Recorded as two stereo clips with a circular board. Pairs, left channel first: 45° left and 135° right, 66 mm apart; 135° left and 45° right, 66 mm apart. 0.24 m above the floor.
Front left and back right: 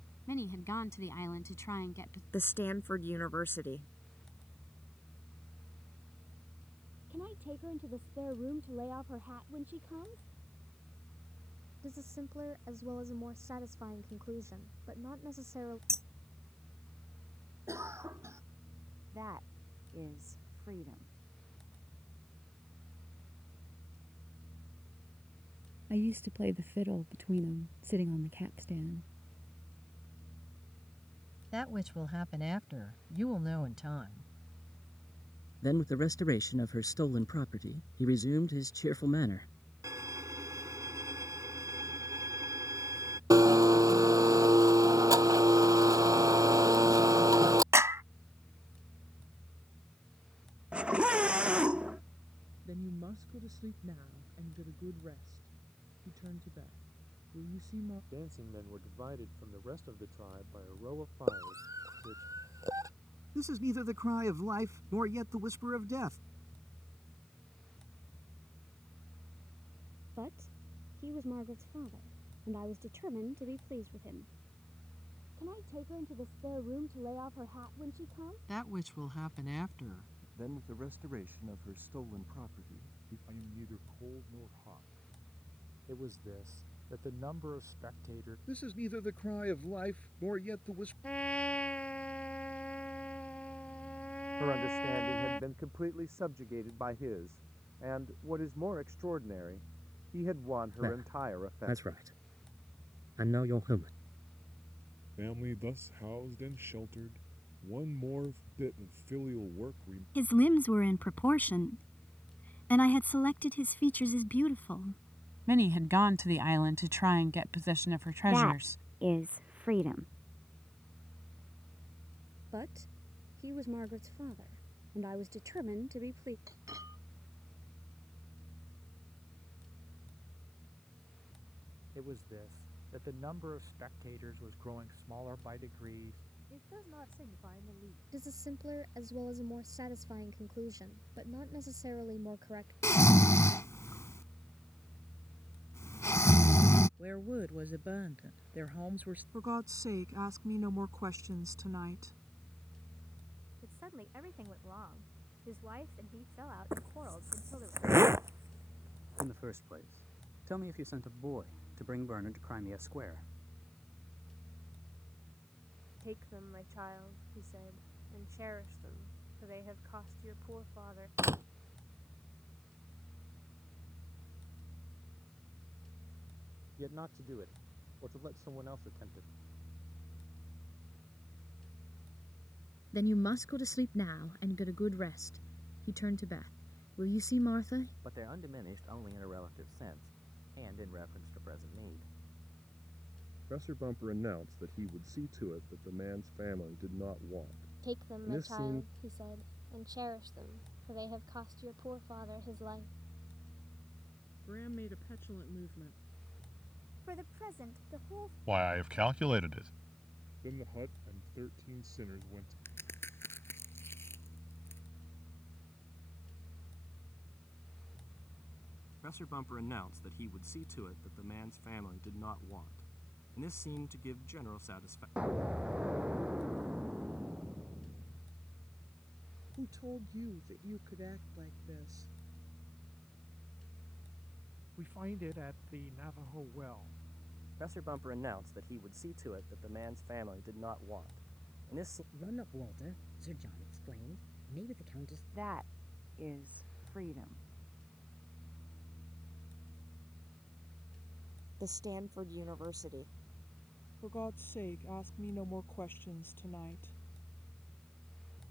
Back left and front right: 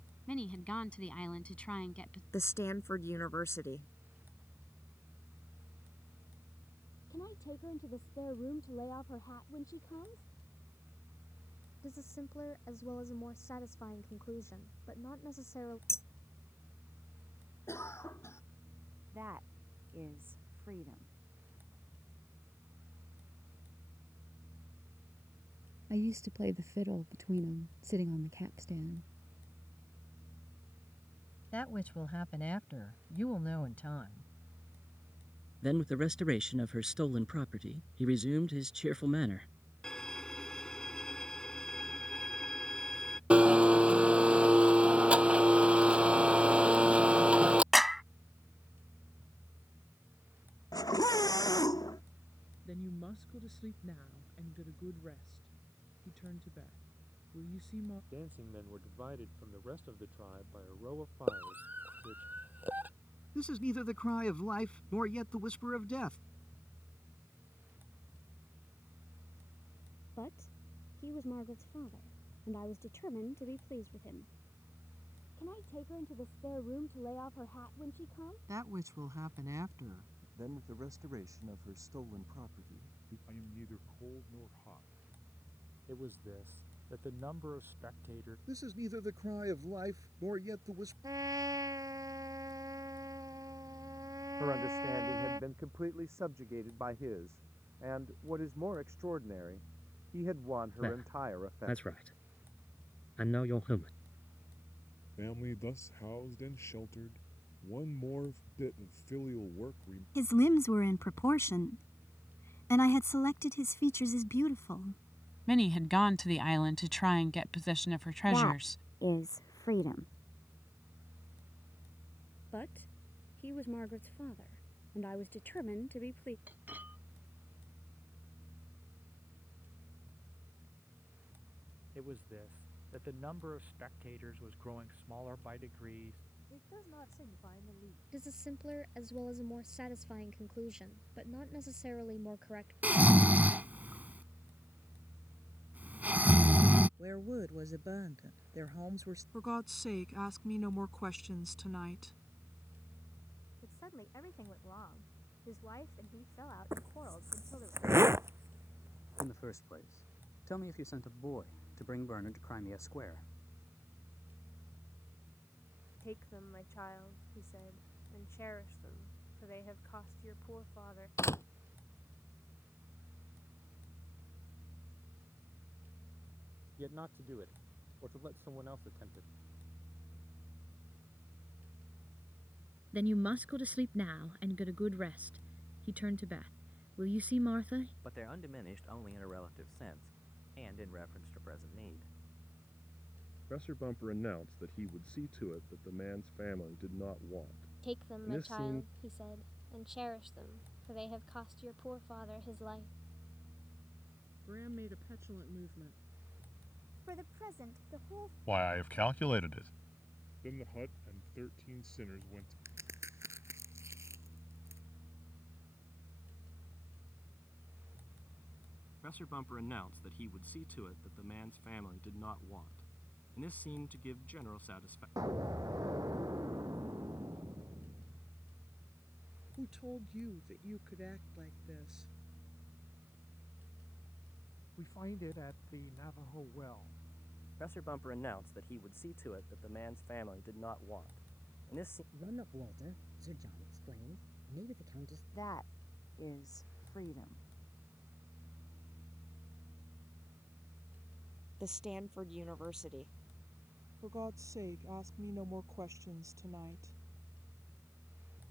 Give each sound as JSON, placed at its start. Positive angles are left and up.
{"t": 0.3, "sound": "a woman speaking", "azimuth_deg": 70}
{"t": 2.3, "sound": "a woman speaking", "azimuth_deg": 95}
{"t": 7.1, "sound": "a woman speaking", "azimuth_deg": 160}
{"t": 11.8, "sound": "a woman speaking", "azimuth_deg": 180}
{"t": 15.9, "sound": "hammering", "azimuth_deg": 180}
{"t": 17.7, "sound": "a cough", "azimuth_deg": 180}
{"t": 19.1, "sound": "a woman speaking", "azimuth_deg": -100}
{"t": 25.9, "sound": "a woman speaking", "azimuth_deg": -80}
{"t": 31.5, "sound": "a woman speaking", "azimuth_deg": 155}
{"t": 35.6, "sound": "a man speaking", "azimuth_deg": 35}
{"t": 39.8, "sound": "a violin", "azimuth_deg": -145}
{"t": 43.3, "sound": "a blender", "azimuth_deg": -115}
{"t": 47.7, "sound": "a clap", "azimuth_deg": -130}
{"t": 50.7, "sound": "a scream", "azimuth_deg": 150}
{"t": 52.6, "sound": "a woman speaking", "azimuth_deg": -140}
{"t": 58.1, "sound": "a man speaking", "azimuth_deg": -110}
{"t": 61.3, "sound": "a scream", "azimuth_deg": -105}
{"t": 63.4, "sound": "a man speaking", "azimuth_deg": -155}
{"t": 70.2, "sound": "a woman speaking", "azimuth_deg": 180}
{"t": 75.4, "sound": "a woman speaking", "azimuth_deg": -170}
{"t": 78.5, "sound": "a woman speaking", "azimuth_deg": -45}
{"t": 80.4, "sound": "a man speaking", "azimuth_deg": -75}
{"t": 83.3, "sound": "a man speaking", "azimuth_deg": -160}
{"t": 85.9, "sound": "a man speaking", "azimuth_deg": -100}
{"t": 88.5, "sound": "a man speaking", "azimuth_deg": -25}
{"t": 91.0, "sound": "a trumpet", "azimuth_deg": -25}
{"t": 94.4, "sound": "a man speaking", "azimuth_deg": -90}
{"t": 100.8, "sound": "a man speaking", "azimuth_deg": -155}
{"t": 105.2, "sound": "a man speaking", "azimuth_deg": 175}
{"t": 110.2, "sound": "a woman speaking", "azimuth_deg": 100}
{"t": 115.5, "sound": "a woman speaking", "azimuth_deg": -140}
{"t": 118.3, "sound": "a woman speaking", "azimuth_deg": 155}
{"t": 122.5, "sound": "a woman speaking", "azimuth_deg": -165}
{"t": 126.5, "sound": "cutlery clinking", "azimuth_deg": -105}
{"t": 131.9, "sound": "a man speaking", "azimuth_deg": -110}
{"t": 136.5, "sound": "a woman speaking", "azimuth_deg": 165}
{"t": 138.1, "sound": "a woman speaking", "azimuth_deg": -125}
{"t": 142.8, "sound": "snoring", "azimuth_deg": 15}
{"t": 147.0, "sound": "a woman speaking", "azimuth_deg": -75}
{"t": 149.3, "sound": "a woman speaking", "azimuth_deg": -130}
{"t": 153.6, "sound": "a woman speaking", "azimuth_deg": 170}
{"t": 156.7, "sound": "a zipper", "azimuth_deg": -90}
{"t": 159.2, "sound": "a man speaking", "azimuth_deg": 175}
{"t": 166.0, "sound": "a woman speaking", "azimuth_deg": -175}
{"t": 171.2, "sound": "a door slam", "azimuth_deg": 180}
{"t": 176.8, "sound": "a man speaking", "azimuth_deg": -100}
{"t": 182.9, "sound": "a woman speaking", "azimuth_deg": 20}
{"t": 188.0, "sound": "a man speaking", "azimuth_deg": -140}
{"t": 193.5, "sound": "a man speaking", "azimuth_deg": -155}
{"t": 197.8, "sound": "a woman speaking", "azimuth_deg": -130}
{"t": 204.4, "sound": "a woman speaking", "azimuth_deg": -5}
{"t": 207.1, "sound": "a woman speaking", "azimuth_deg": -90}
{"t": 208.5, "sound": "a man speaking", "azimuth_deg": 170}
{"t": 210.4, "sound": "a man speaking", "azimuth_deg": -145}
{"t": 212.7, "sound": "a crack", "azimuth_deg": -5}
{"t": 219.0, "sound": "a man speaking", "azimuth_deg": 75}
{"t": 225.2, "sound": "an explosion", "azimuth_deg": -65}
{"t": 229.6, "sound": "a woman speaking", "azimuth_deg": -125}
{"t": 234.8, "sound": "a man speaking", "azimuth_deg": 165}
{"t": 237.6, "sound": "a man speaking", "azimuth_deg": -170}
{"t": 242.1, "sound": "a man speaking", "azimuth_deg": -55}
{"t": 245.3, "sound": "a woman speaking", "azimuth_deg": 155}
{"t": 251.6, "sound": "a woman speaking", "azimuth_deg": -125}
{"t": 254.0, "sound": "a woman speaking", "azimuth_deg": -10}